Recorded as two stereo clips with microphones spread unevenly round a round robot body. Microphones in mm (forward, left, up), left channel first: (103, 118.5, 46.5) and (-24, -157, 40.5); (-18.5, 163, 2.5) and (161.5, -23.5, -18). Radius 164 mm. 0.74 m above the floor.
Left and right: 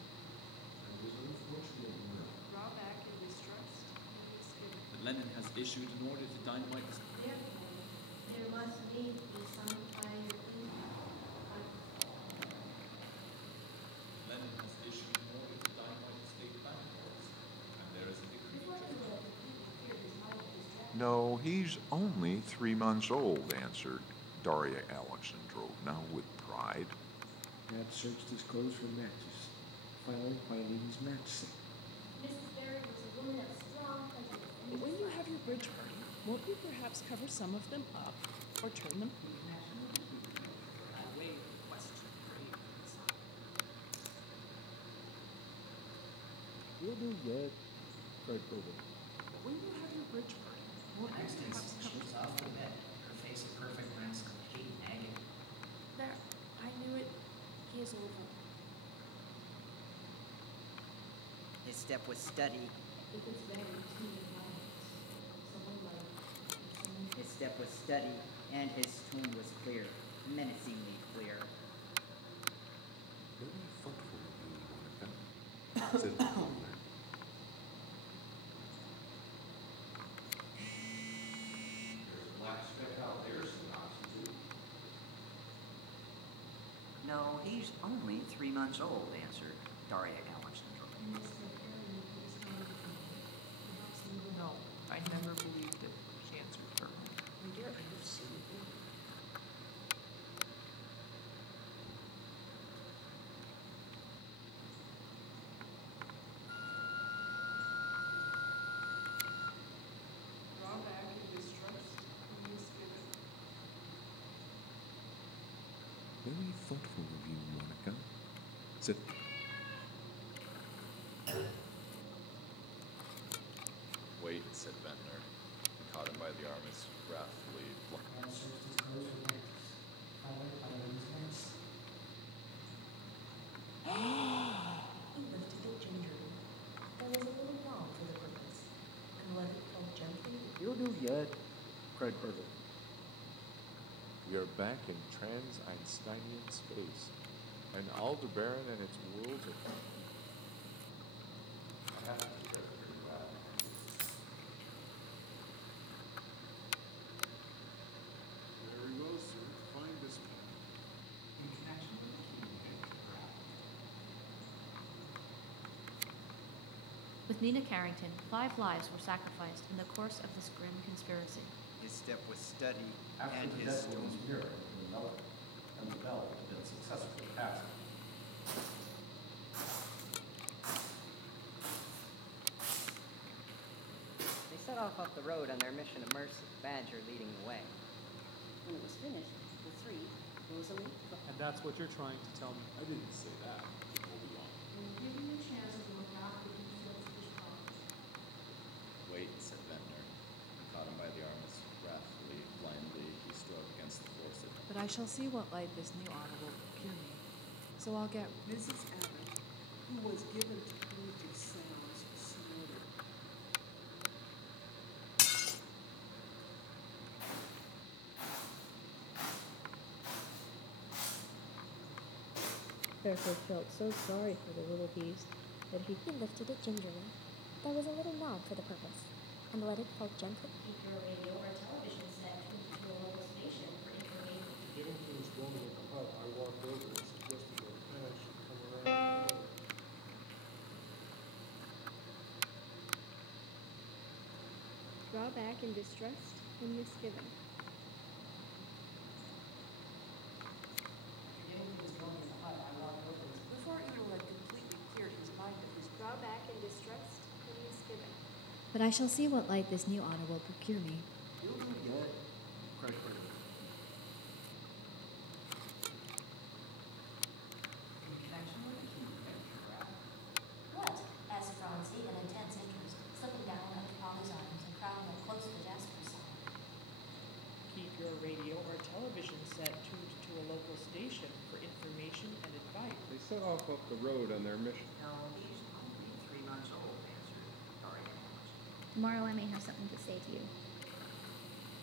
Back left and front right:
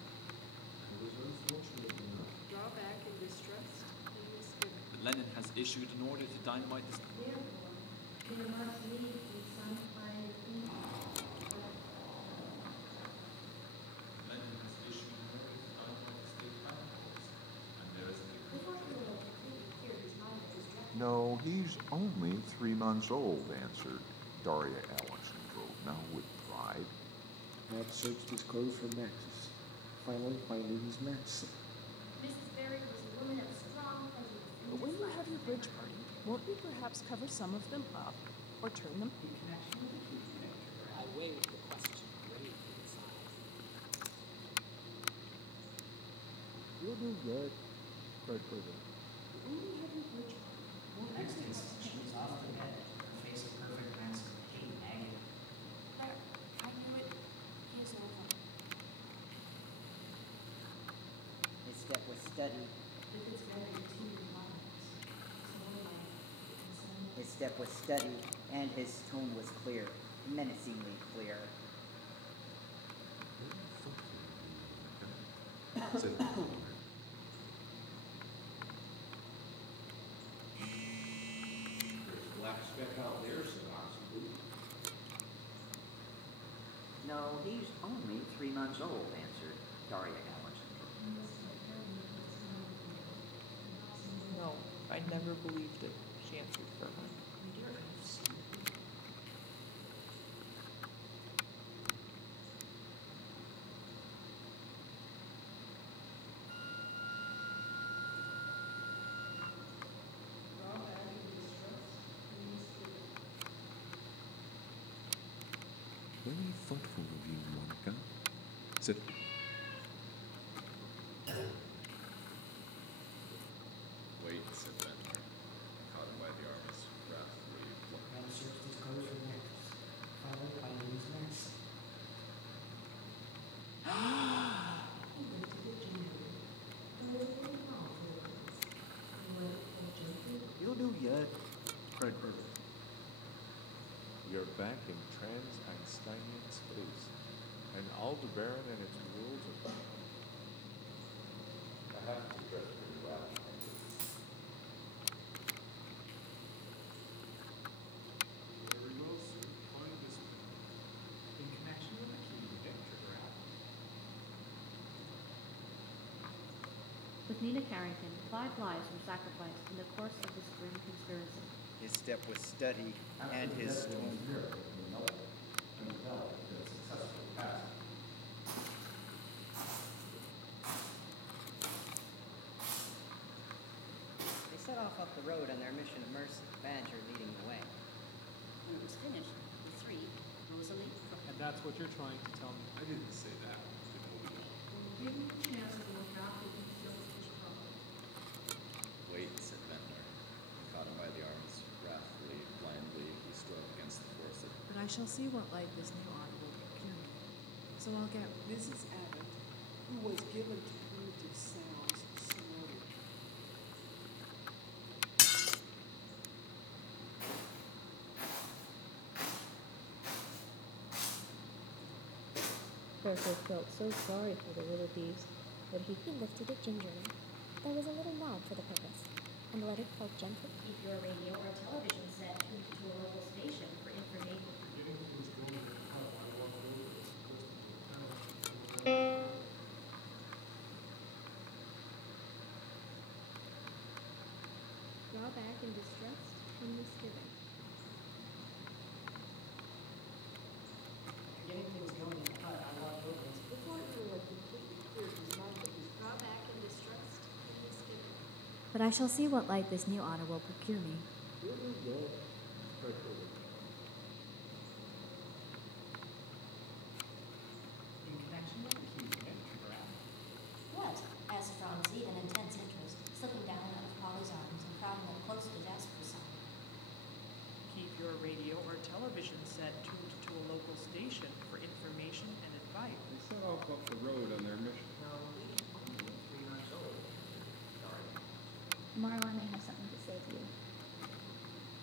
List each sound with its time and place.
0.8 s a man speaking: 100° left, 7.5 m; by 2.4 s 105° left, 5.5 m
2.5 s a woman speaking: 95° left, 2.5 m
4.9 s a man speaking: 120° left, 1.3 m
7.1 s a woman speaking: 120° right, 4 m
10.6 s a zipper: 125° left, 6.5 m
14.1 s a man speaking: 175° right, 3.5 m
18.5 s a woman speaking: 115° left, 7.5 m
20.9 s a man speaking: 25° right, 0.5 m
27.7 s a man speaking: 25° left, 1.2 m
32.2 s a woman speaking: 140° left, 5 m
34.7 s a woman speaking: 75° left, 0.6 m
39.2 s a man speaking: 100° left, 9.5 m
40.9 s a man speaking: 25° left, 2 m
43.9 s a finger snap: 135° left, 1.0 m
46.8 s a man speaking: 10° left, 0.5 m
49.3 s a woman speaking: 105° right, 1.4 m
51.1 s a man speaking: 70° right, 5.5 m
56.0 s a woman speaking: 65° right, 1.8 m
61.6 s a man speaking: 110° right, 0.9 m
63.1 s a woman speaking: 145° left, 3.5 m
67.2 s a man speaking: 25° left, 1.2 m
73.4 s a man speaking: 20° right, 2.0 m
75.8 s a cough: 130° right, 1.1 m
80.5 s a phone buzzing: 60° right, 2.0 m
82.0 s a man speaking: 80° left, 9.5 m
87.0 s a man speaking: 140° right, 1.6 m
91.0 s a woman speaking: 110° right, 7.5 m
94.3 s a woman speaking: 70° left, 1.3 m
97.4 s a man speaking: 25° right, 2.5 m
101.8 s tearing paper: 75° right, 7.5 m
106.5 s a flute: 10° right, 1.0 m
110.6 s a woman speaking: 150° right, 3.5 m
116.2 s a man speaking: 105° left, 0.6 m
119.0 s a cat meowing: 110° left, 3.5 m
121.3 s a clunk: 100° right, 6 m
124.2 s a man speaking: 25° right, 1.1 m
128.1 s a man speaking: 70° left, 5.5 m
133.8 s a gasp: 130° left, 0.8 m
135.2 s a woman speaking: 100° right, 3 m
140.6 s a man speaking: 150° left, 1.0 m
144.3 s a man speaking: 170° right, 0.6 m
149.7 s a snare drum: 70° left, 9.5 m
151.9 s a man speaking: 70° left, 4.5 m
153.6 s a dropped coin: 75° right, 4 m
158.6 s a man speaking: 75° right, 1.7 m
161.4 s a man speaking: 90° left, 3.5 m
167.3 s a woman speaking: 130° right, 0.8 m
171.8 s a man speaking: 80° left, 1.0 m
173.2 s a man speaking: 130° right, 5.5 m
178.5 s footsteps: 75° right, 2 m; by 184.4 s 70° right, 6 m
184.5 s a man speaking: 150° left, 1.2 m
188.7 s a woman speaking: 145° left, 1.6 m
191.3 s a man speaking: 165° right, 0.8 m
192.8 s a man speaking: 10° right, 2.5 m
194.7 s a woman speaking: 85° left, 8 m
199.1 s a man speaking: 5° left, 1.3 m
204.7 s a woman speaking: 160° left, 0.7 m
208.5 s a woman speaking: 10° left, 2 m
215.2 s dishes clattering: 95° left, 0.6 m
217.2 s footsteps: 80° left, 5.5 m; by 224.0 s 85° left, 9.5 m
223.0 s a woman speaking: 5° left, 0.5 m
226.1 s a woman speaking: straight ahead, 0.6 m
230.6 s a woman speaking: 80° left, 9 m
234.5 s a man speaking: 45° right, 3 m
238.9 s a piano: 75° left, 1.4 m
245.1 s a woman speaking: 65° right, 0.5 m
251.2 s a man speaking: 70° left, 6.5 m
253.5 s a woman speaking: 125° right, 1.9 m
256.0 s a woman speaking: 20° right, 2.5 m
258.7 s a woman speaking: 20° left, 0.7 m
261.4 s a man speaking: 115° right, 1.9 m
268.1 s a man speaking: 80° left, 5 m
270.7 s a woman speaking: 70° left, 4.5 m
277.7 s a woman speaking: 130° left, 1.5 m
283.1 s a man speaking: 70° right, 1.0 m
284.9 s a man speaking: 150° right, 3.5 m
288.9 s a woman speaking: 110° right, 0.7 m